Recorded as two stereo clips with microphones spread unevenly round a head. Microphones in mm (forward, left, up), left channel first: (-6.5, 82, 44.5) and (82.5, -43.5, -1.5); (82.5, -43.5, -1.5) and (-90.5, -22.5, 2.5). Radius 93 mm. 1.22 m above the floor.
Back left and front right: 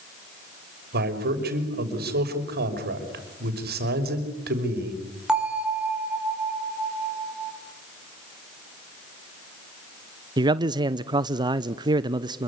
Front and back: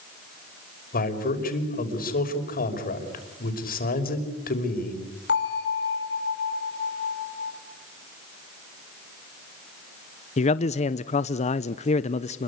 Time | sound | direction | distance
0.9 | a man speaking | 45° right | 5.5 m
5.3 | a bell | 30° left | 5.5 m
10.4 | a man speaking | 35° right | 0.7 m